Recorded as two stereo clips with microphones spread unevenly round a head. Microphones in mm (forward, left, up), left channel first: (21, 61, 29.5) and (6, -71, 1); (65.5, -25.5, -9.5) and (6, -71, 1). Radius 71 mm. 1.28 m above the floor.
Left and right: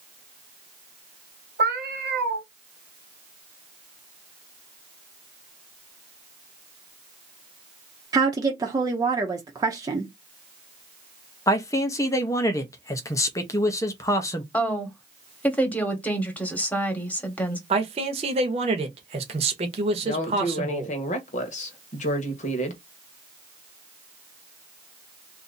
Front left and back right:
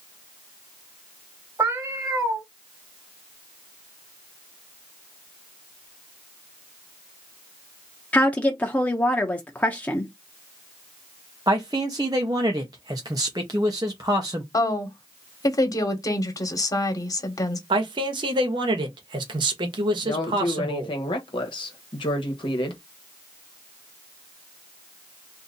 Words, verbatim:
How to get the holy water was the question. I fancy they wanted it as conspicuous as possible. Oh, if they deal with danger to society, said Denzil. I fancy they wanted it as conspicuous as possible. Don't do anything reckless, Georgie pleaded.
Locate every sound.
1.6 s a cat meowing: 110° right, 1.6 m
8.1 s a woman speaking: 35° right, 0.7 m
11.5 s a man speaking: 155° left, 0.8 m
14.5 s a woman speaking: straight ahead, 1.3 m
17.7 s a man speaking: 145° right, 1.0 m
20.0 s a woman speaking: 45° left, 1.2 m